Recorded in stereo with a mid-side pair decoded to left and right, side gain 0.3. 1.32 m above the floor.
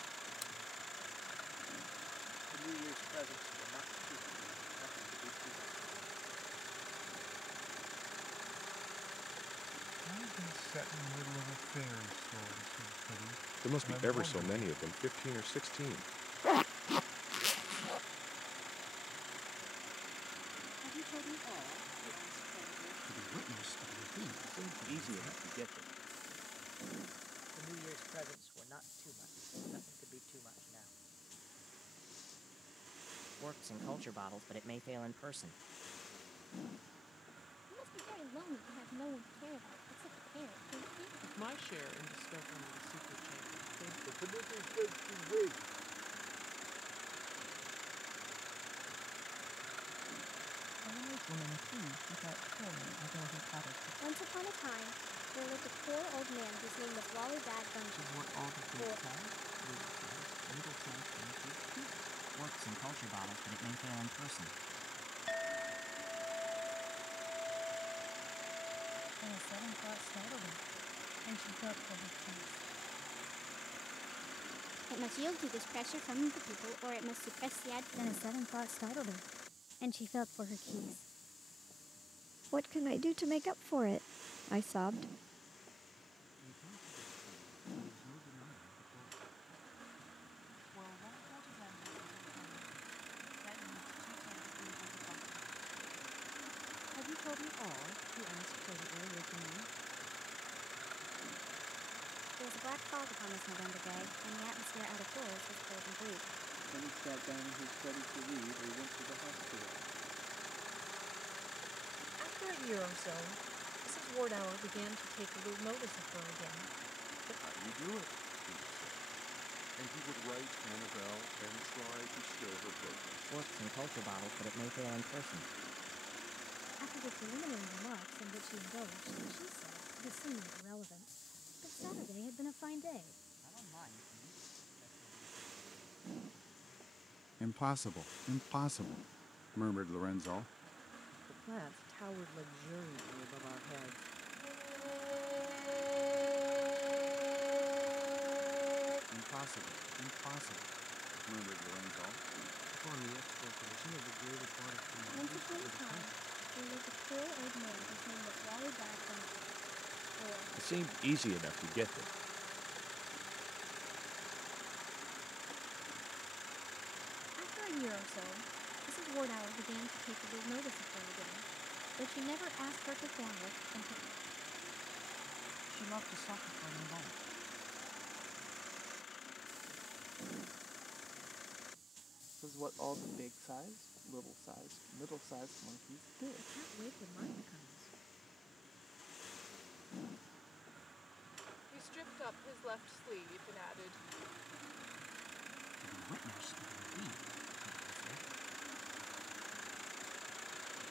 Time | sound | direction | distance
0.4 | chewing | 30° left | ?
2.5 | a man speaking | 50° left | ?
10.0 | a man speaking | 5° right | ?
13.6 | a man speaking | 35° left | ?
16.4 | a zipper | 40° left | ?
20.8 | a woman speaking | 30° left | ?
23.1 | a woman speaking | 10° left | ?
24.4 | a man speaking | 55° right | ?
27.6 | a man speaking | 25° left | ?
33.4 | a man speaking | 40° right | ?
37.7 | a woman speaking | 5° right | ?
41.2 | a woman speaking | 40° left | ?
44.1 | a man speaking | 40° right | ?
50.9 | a woman speaking | 10° left | ?
54.0 | a woman speaking | 70° left | ?
58.0 | a woman speaking | straight ahead | ?
62.4 | a man speaking | 10° right | ?
65.3 | a clink | 20° left | ?
69.2 | a woman speaking | 70° left | ?
74.9 | a woman speaking | 15° right | ?
78.0 | a woman speaking | 60° left | ?
82.5 | a woman speaking | 20° right | ?
86.4 | a man speaking | 20° left | ?
90.7 | a woman speaking | 25° left | ?
97.0 | a woman speaking | 20° left | ?
102.4 | a woman speaking | 65° right | ?
106.7 | a man speaking | 55° right | ?
112.2 | a woman speaking | 40° right | ?
117.4 | a man speaking | 20° left | ?
123.3 | a man speaking | 35° right | ?
126.8 | a woman speaking | 65° left | ?
133.4 | a man speaking | 10° left | ?
137.4 | a man speaking | 20° left | ?
141.3 | a woman speaking | 30° right | ?
144.4 | a violin | 5° left | ?
149.1 | a man speaking | 25° left | ?
152.7 | a man speaking | 15° left | ?
155.1 | a woman speaking | straight ahead | ?
160.6 | a man speaking | 20° right | ?
167.4 | a woman speaking | 15° right | ?
175.7 | a woman speaking | 35° left | ?
182.4 | a woman speaking | 10° right | ?
186.4 | a woman speaking | 20° left | ?
191.7 | a woman speaking | 30° left | ?
195.8 | a woman speaking | 60° left | ?